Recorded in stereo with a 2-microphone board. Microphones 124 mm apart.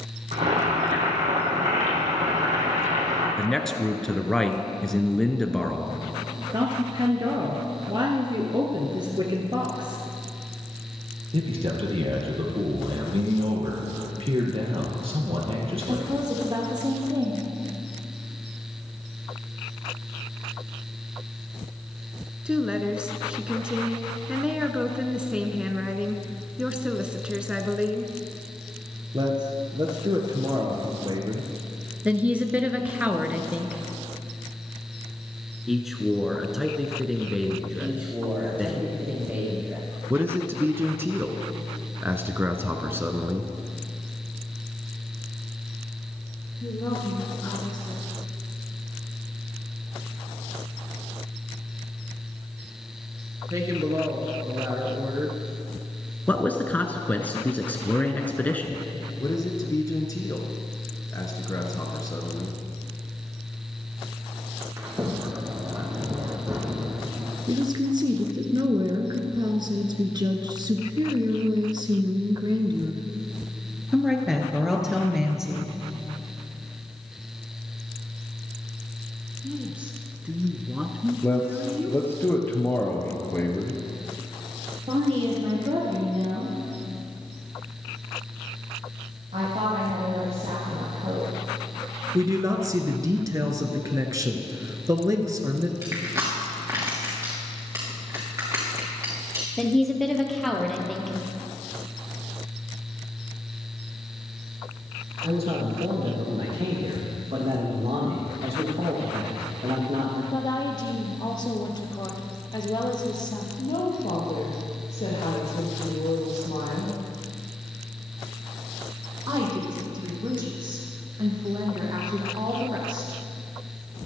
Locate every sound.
0.3 s boiling: 70° right (ahead or behind), 3.5 m
3.4 s a man speaking: 5° left (ahead or behind), 1.3 m
6.5 s a woman speaking: 35° right (ahead or behind), 2 m
11.3 s a man speaking: 50° right (ahead or behind), 3.5 m
15.9 s a woman speaking: 35° right (ahead or behind), 4 m
22.4 s a woman speaking: 10° right (ahead or behind), 1.1 m
29.1 s a man speaking: 35° right (ahead or behind), 2.5 m
32.0 s a woman speaking: 10° right (ahead or behind), 1.4 m
35.7 s a man speaking: 5° right (ahead or behind), 1.3 m
37.8 s a man speaking: 15° right (ahead or behind), 5.5 m
40.1 s a man speaking: 20° right (ahead or behind), 1.1 m
46.6 s a woman speaking: 30° left (ahead or behind), 2 m
53.5 s a woman speaking: 25° right (ahead or behind), 2 m
56.3 s a man speaking: 15° left (ahead or behind), 1.2 m
59.2 s a man speaking: 30° left (ahead or behind), 2.0 m
64.8 s a sliding door: 25° right (ahead or behind), 2.5 m
67.5 s a woman speaking: 35° right (ahead or behind), 1.4 m
73.9 s a woman speaking: 5° right (ahead or behind), 2 m
79.4 s a woman speaking: 10° right (ahead or behind), 1.2 m
81.2 s a man speaking: 20° left (ahead or behind), 2.5 m
84.9 s a woman speaking: 50° right (ahead or behind), 3 m
89.3 s a woman speaking: 65° right (ahead or behind), 5 m
92.1 s a man speaking: 30° right (ahead or behind), 1.7 m
95.8 s crushing: 25° right (ahead or behind), 6.5 m
99.6 s a woman speaking: centre (ahead or behind), 2.5 m
105.2 s a man speaking: 55° right (ahead or behind), 5 m
110.3 s a woman speaking: 35° left (ahead or behind), 2.5 m
113.6 s a woman speaking: 60° left (ahead or behind), 5.5 m
119.3 s a woman speaking: 40° right (ahead or behind), 5 m